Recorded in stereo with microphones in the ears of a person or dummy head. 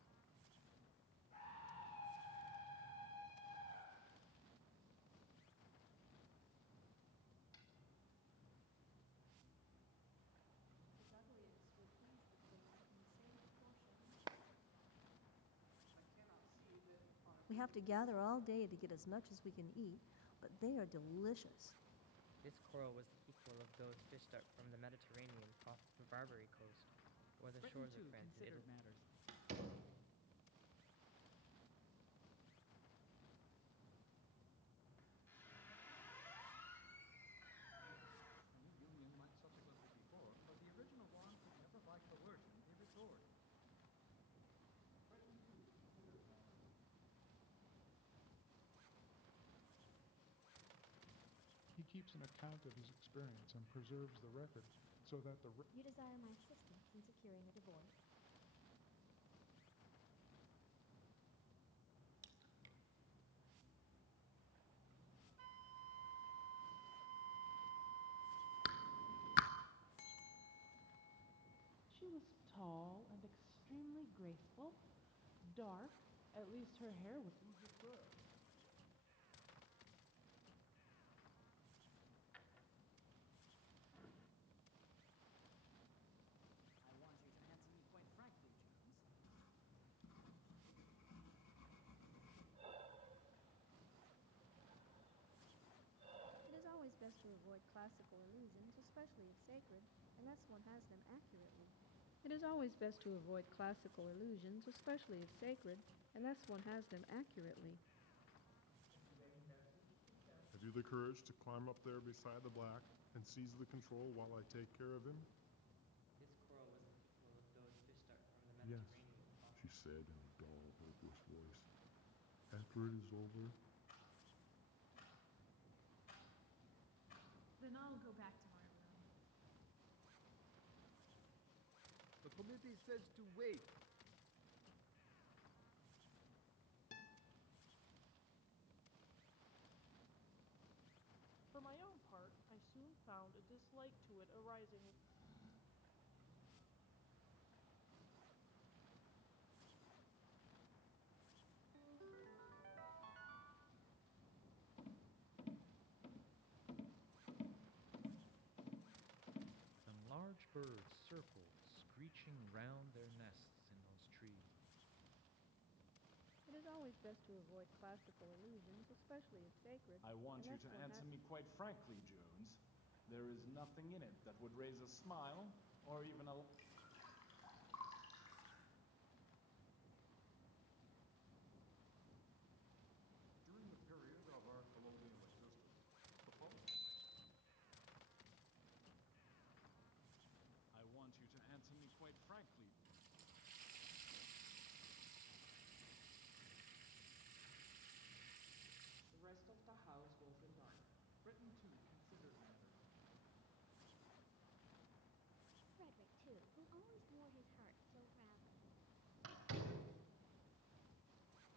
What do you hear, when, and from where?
1.3 s a scream: 30° left (ahead or behind), 7.5 m; by 4.1 s 15° left (ahead or behind), 5.5 m
7.5 s a snare drum: 15° left (ahead or behind), 4 m
11.0 s a woman speaking: 40° right (ahead or behind), 3 m
14.3 s a clap: 20° right (ahead or behind), 0.8 m
15.9 s a woman speaking: 75° right (ahead or behind), 5 m
17.5 s a woman speaking: 70° left (ahead or behind), 0.5 m
22.4 s a man speaking: 50° right (ahead or behind), 0.6 m
27.6 s a man speaking: 55° left (ahead or behind), 1.0 m
29.3 s a door slam: 40° right (ahead or behind), 3 m
35.0 s a squeak: 10° left (ahead or behind), 1.6 m
38.5 s a man speaking: 70° left (ahead or behind), 1.9 m
45.1 s a man speaking: 5° right (ahead or behind), 9.5 m
51.8 s a man speaking: 30° left (ahead or behind), 0.9 m
55.7 s a woman speaking: 40° left (ahead or behind), 1.4 m
62.2 s a crack: 15° right (ahead or behind), 1.0 m
65.4 s a flute: 60° right (ahead or behind), 1.6 m
68.7 s a clap: 50° left (ahead or behind), 1.1 m
70.0 s a bell: 35° left (ahead or behind), 0.8 m
71.9 s a woman speaking: centre (ahead or behind), 1.0 m
77.4 s a man speaking: 15° left (ahead or behind), 2 m
82.3 s a drawer: 10° left (ahead or behind), 2 m
86.8 s a man speaking: 60° left (ahead or behind), 1.9 m
89.2 s writing: 80° left, 2.5 m
92.5 s breathing: 30° right (ahead or behind), 0.6 m
96.5 s a woman speaking: 65° right (ahead or behind), 0.6 m
102.2 s a woman speaking: 55° left (ahead or behind), 0.6 m
108.9 s a woman speaking: 10° left (ahead or behind), 9.5 m
110.5 s a man speaking: 75° left (ahead or behind), 0.7 m
116.2 s a man speaking: 45° right (ahead or behind), 4 m
118.6 s a man speaking: 70° left (ahead or behind), 0.7 m
123.9 s a rattle: 40° left (ahead or behind), 7 m
127.6 s a woman speaking: 60° right (ahead or behind), 2.5 m
132.2 s a man speaking: 55° right (ahead or behind), 0.6 m
136.9 s a guitar: 45° left (ahead or behind), 2.5 m
141.5 s a woman speaking: 20° left (ahead or behind), 0.7 m
145.0 s a drawer: 20° left (ahead or behind), 3 m
151.7 s a ringtone: 65° right (ahead or behind), 3 m
154.8 s a rattle: 30° left (ahead or behind), 1.5 m
159.9 s a man speaking: 50° right (ahead or behind), 0.6 m
166.5 s a woman speaking: 10° right (ahead or behind), 0.5 m
170.0 s a man speaking: 15° left (ahead or behind), 1.7 m
176.5 s dripping: 20° left (ahead or behind), 5.5 m
183.4 s a man speaking: 80° right, 3 m
186.7 s a bicycle bell: centre (ahead or behind), 4.5 m
190.7 s a man speaking: 65° left (ahead or behind), 1.0 m
192.8 s a running tap: 40° right (ahead or behind), 1.1 m
199.1 s a woman speaking: 20° right (ahead or behind), 4.5 m
201.2 s a man speaking: 60° right (ahead or behind), 2.5 m
205.8 s a woman speaking: 35° right (ahead or behind), 1.1 m
209.2 s a door slam: 70° right (ahead or behind), 6 m